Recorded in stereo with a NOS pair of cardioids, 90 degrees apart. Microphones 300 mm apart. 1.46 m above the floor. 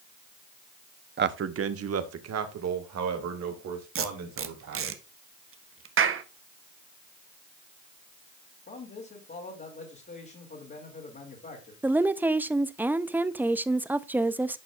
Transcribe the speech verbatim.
After Genji left the capital, however, no correspondence ever passed. From this, it followed that legislation for the benefit of manufacturers. The limitations and temptations of Joseph's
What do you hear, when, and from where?
1.2 s a man speaking: 35° right, 0.8 m; by 4.9 s 65° right, 4.5 m
4.0 s tape being pulled: 50° right, 1.3 m
6.0 s a clap: 45° right, 1.0 m
8.7 s a man speaking: 35° left, 3 m
11.8 s a woman speaking: 5° right, 0.6 m